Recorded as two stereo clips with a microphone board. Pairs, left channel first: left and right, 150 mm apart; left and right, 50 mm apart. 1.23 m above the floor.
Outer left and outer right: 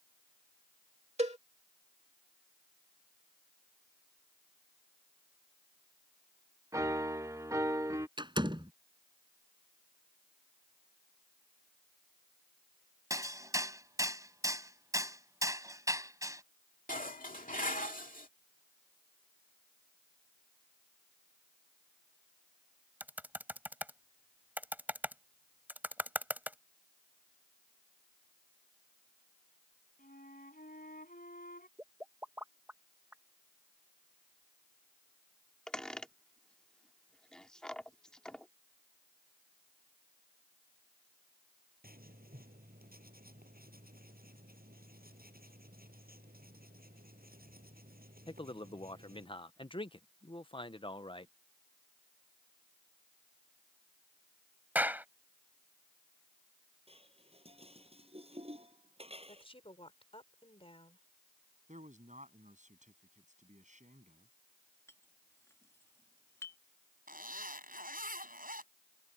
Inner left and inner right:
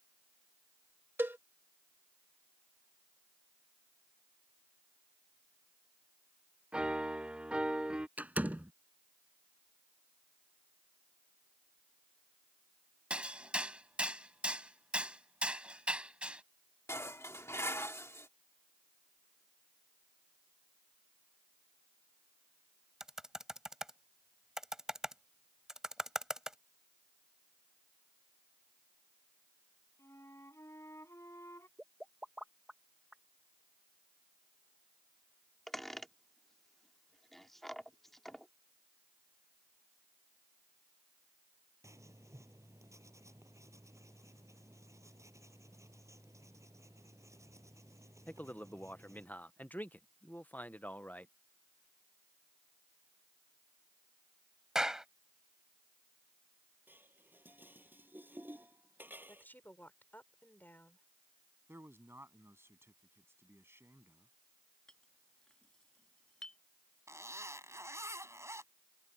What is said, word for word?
Take a little of the water, Minha, and drink it. You will find it all right. Bathsheba walked up and down. There was naught in those certificates to be ashamed of.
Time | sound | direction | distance
1.2 | a cowbell | 45° right (ahead or behind) | ?
6.7 | a piano | 20° right (ahead or behind) | ?
8.2 | a door slam | 30° right (ahead or behind) | ?
13.1 | hammering | 20° right (ahead or behind) | ?
16.9 | dishes clattering | 65° left (ahead or behind) | ?
23.0 | typing on a keyboard | 10° right (ahead or behind) | ?
30.0 | a flute | 70° left (ahead or behind) | ?
31.8 | a pop | 15° right (ahead or behind) | ?
35.7 | a squeak | 5° left (ahead or behind) | ?
41.8 | writing | 85° right | ?
48.3 | a man speaking | 35° left (ahead or behind) | ?
54.8 | a clap | 10° right (ahead or behind) | ?
56.9 | dishes clattering | 40° right (ahead or behind) | ?
59.3 | a woman speaking | 40° left (ahead or behind) | ?
61.7 | a man speaking | 55° right (ahead or behind) | ?
64.9 | a clink | 20° left (ahead or behind) | ?
67.1 | a zipper | 70° right (ahead or behind) | ?